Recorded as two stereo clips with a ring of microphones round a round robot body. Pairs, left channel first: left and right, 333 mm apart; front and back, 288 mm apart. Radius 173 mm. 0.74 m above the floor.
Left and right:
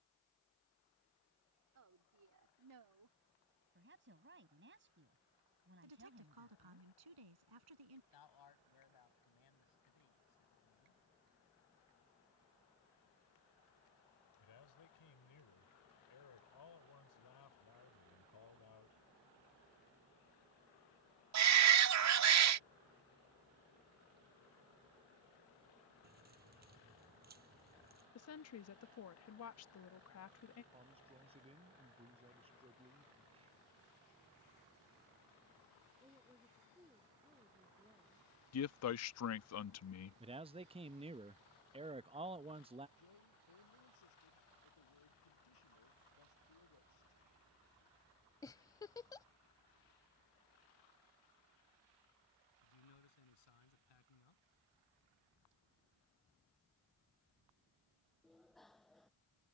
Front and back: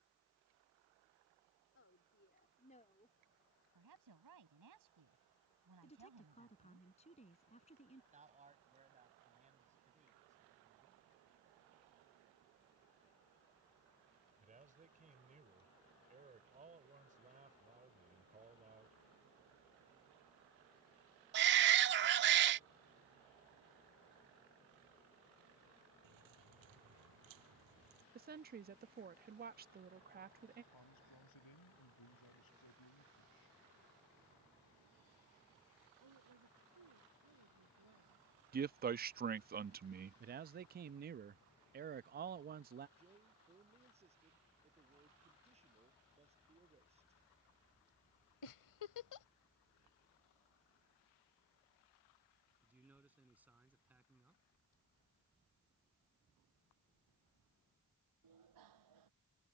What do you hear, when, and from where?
1.8 s a woman speaking: 50° right; by 3.2 s 75° right
3.8 s a woman speaking: 145° right
5.8 s a woman speaking: 70° right
8.1 s a man speaking: 115° left
14.4 s a man speaking: 115° left
21.3 s a shout: 125° right
26.0 s keys jangling: 155° right
28.1 s a woman speaking: 125° left
30.7 s a man speaking: 15° right
36.0 s a woman speaking: 170° right
38.5 s a man speaking: 125° left
40.2 s a man speaking: 150° right
43.0 s a man speaking: 110° left
48.4 s a giggle: 10° left
52.6 s a man speaking: 95° left
58.2 s a bicycle bell: straight behind